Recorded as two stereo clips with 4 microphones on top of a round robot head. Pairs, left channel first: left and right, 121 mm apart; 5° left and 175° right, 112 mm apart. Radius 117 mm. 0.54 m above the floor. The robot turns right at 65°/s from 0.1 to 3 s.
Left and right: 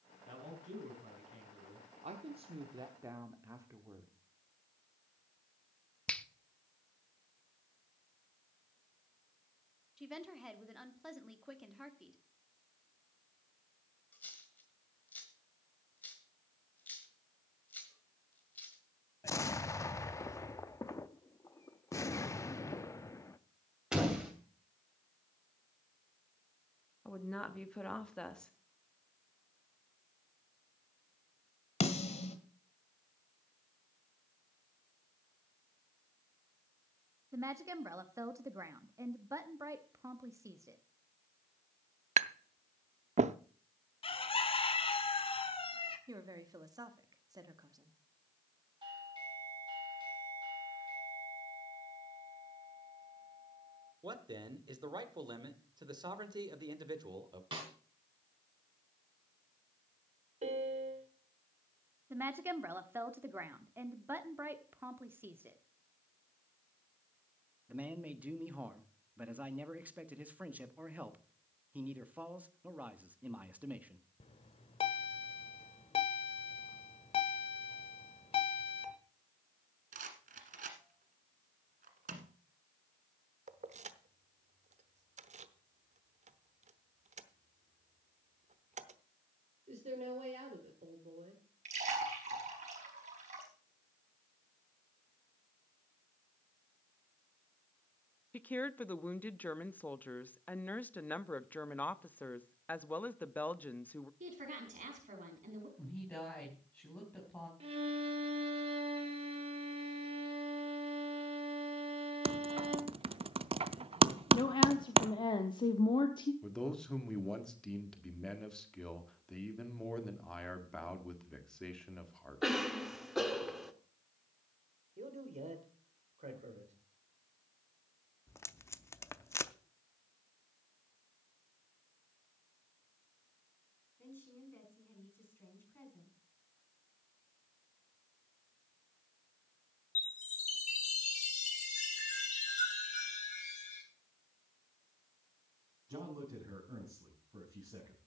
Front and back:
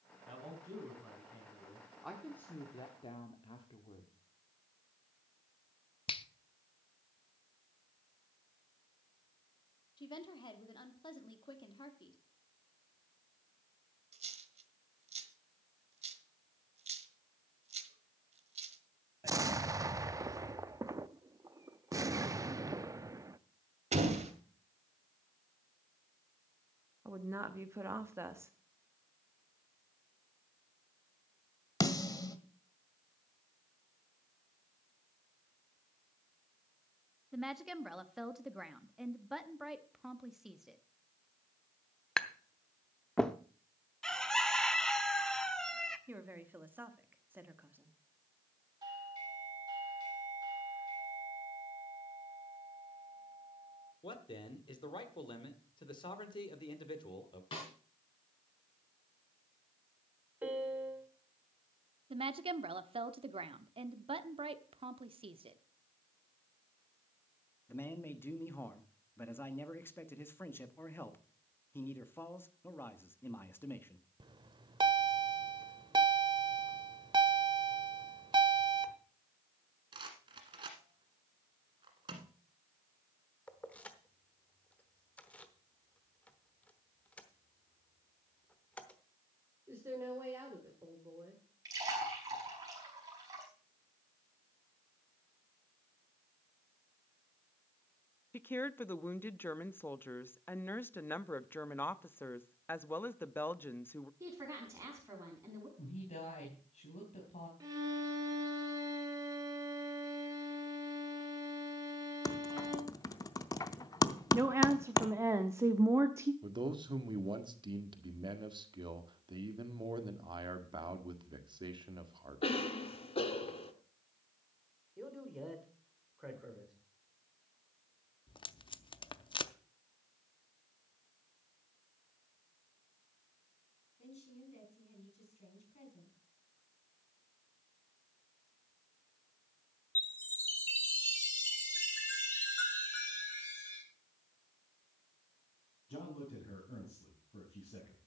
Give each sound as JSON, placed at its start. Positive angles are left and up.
{"t": 0.3, "sound": "a man speaking", "azimuth_deg": -135, "distance_m": 4.5}
{"t": 2.0, "sound": "a woman speaking", "azimuth_deg": -90, "distance_m": 1.3}
{"t": 6.1, "sound": "a finger snap", "azimuth_deg": 10, "distance_m": 0.9}
{"t": 10.0, "sound": "a woman speaking", "azimuth_deg": -5, "distance_m": 1.7}
{"t": 14.1, "sound": "a dropped coin", "azimuth_deg": 170, "distance_m": 1.5}
{"t": 19.2, "sound": "an explosion", "azimuth_deg": 140, "distance_m": 0.6}
{"t": 23.9, "sound": "a door slam", "azimuth_deg": -175, "distance_m": 2.5}
{"t": 27.1, "sound": "a woman speaking", "azimuth_deg": 165, "distance_m": 1.1}
{"t": 31.8, "sound": "a snare drum", "azimuth_deg": 60, "distance_m": 1.6}
{"t": 37.3, "sound": "a woman speaking", "azimuth_deg": -95, "distance_m": 1.0}
{"t": 42.2, "sound": "tapping", "azimuth_deg": -80, "distance_m": 0.6}
{"t": 44.0, "sound": "a bird", "azimuth_deg": 85, "distance_m": 1.6}
{"t": 46.1, "sound": "a woman speaking", "azimuth_deg": -115, "distance_m": 1.4}
{"t": 48.8, "sound": "a doorbell", "azimuth_deg": -130, "distance_m": 3.5}
{"t": 54.0, "sound": "a man speaking", "azimuth_deg": -40, "distance_m": 1.6}
{"t": 57.5, "sound": "a snare drum", "azimuth_deg": -45, "distance_m": 6.0}
{"t": 60.4, "sound": "a piano", "azimuth_deg": -100, "distance_m": 2.0}
{"t": 62.1, "sound": "a woman speaking", "azimuth_deg": -160, "distance_m": 1.0}
{"t": 67.7, "sound": "a man speaking", "azimuth_deg": -30, "distance_m": 1.2}
{"t": 74.2, "sound": "a bell", "azimuth_deg": 135, "distance_m": 1.0}
{"t": 79.9, "sound": "a rattle", "azimuth_deg": -120, "distance_m": 1.4}
{"t": 83.5, "sound": "keys jangling", "azimuth_deg": -75, "distance_m": 1.0}
{"t": 89.7, "sound": "a woman speaking", "azimuth_deg": -110, "distance_m": 2.0}
{"t": 91.7, "sound": "a splash", "azimuth_deg": -115, "distance_m": 4.5}
{"t": 98.3, "sound": "a woman speaking", "azimuth_deg": 35, "distance_m": 0.6}
{"t": 104.2, "sound": "a woman speaking", "azimuth_deg": -105, "distance_m": 4.5}
{"t": 105.8, "sound": "a woman speaking", "azimuth_deg": 15, "distance_m": 4.0}
{"t": 107.6, "sound": "a violin", "azimuth_deg": -120, "distance_m": 1.9}
{"t": 112.2, "sound": "typing on a keyboard", "azimuth_deg": -50, "distance_m": 0.6}
{"t": 114.3, "sound": "a woman speaking", "azimuth_deg": 125, "distance_m": 0.9}
{"t": 116.4, "sound": "a man speaking", "azimuth_deg": 175, "distance_m": 1.8}
{"t": 122.4, "sound": "a cough", "azimuth_deg": -5, "distance_m": 2.0}
{"t": 125.0, "sound": "a man speaking", "azimuth_deg": -90, "distance_m": 2.5}
{"t": 128.3, "sound": "tape being pulled", "azimuth_deg": 25, "distance_m": 0.6}
{"t": 134.0, "sound": "a woman speaking", "azimuth_deg": 20, "distance_m": 6.0}
{"t": 139.9, "sound": "a chime", "azimuth_deg": 75, "distance_m": 6.0}
{"t": 145.9, "sound": "a man speaking", "azimuth_deg": -40, "distance_m": 5.5}